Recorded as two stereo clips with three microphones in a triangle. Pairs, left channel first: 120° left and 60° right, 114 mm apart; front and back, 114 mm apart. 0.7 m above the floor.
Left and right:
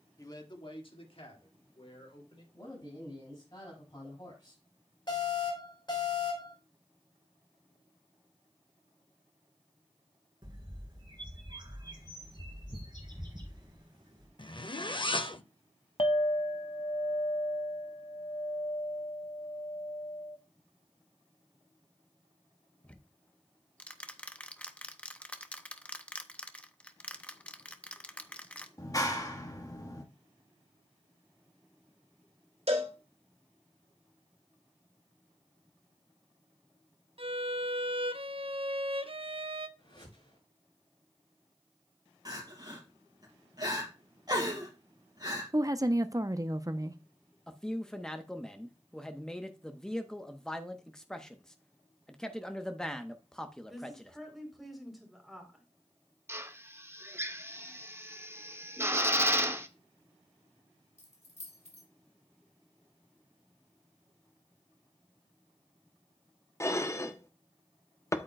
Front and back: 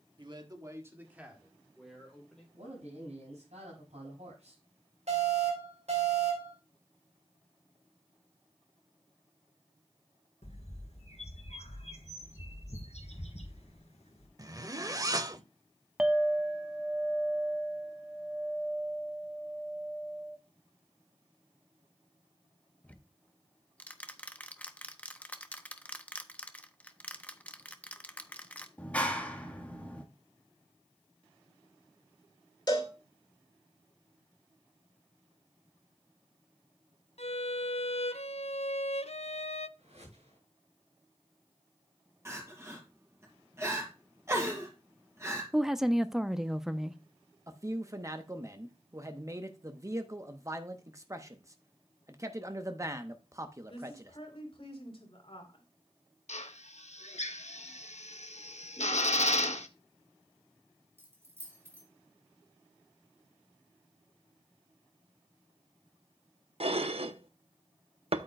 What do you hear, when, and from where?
0.2 s a man speaking: 165° left, 1.3 m; by 2.4 s 85° left, 2.5 m
2.5 s a man speaking: 175° left, 6 m
5.1 s an alarm: 170° left, 6.5 m
10.4 s a bird: 10° right, 1.8 m
14.4 s a zipper: 135° left, 0.5 m
16.0 s a clink: 95° left, 0.7 m
22.8 s ticking: 55° left, 0.7 m
28.8 s a clap: 75° left, 1.2 m
32.7 s a cowbell: 50° right, 2 m
37.2 s a violin: 25° right, 0.6 m
39.8 s a whoosh: 160° left, 6.5 m
42.2 s crying: 115° right, 3 m
45.5 s a woman speaking: 95° right, 0.5 m
47.5 s a man speaking: 160° right, 0.7 m
53.7 s a woman speaking: 30° left, 2.5 m
56.3 s a drill: 10° left, 0.7 m
61.0 s keys jangling: 110° left, 2.5 m
66.6 s dishes clattering: straight behind, 0.6 m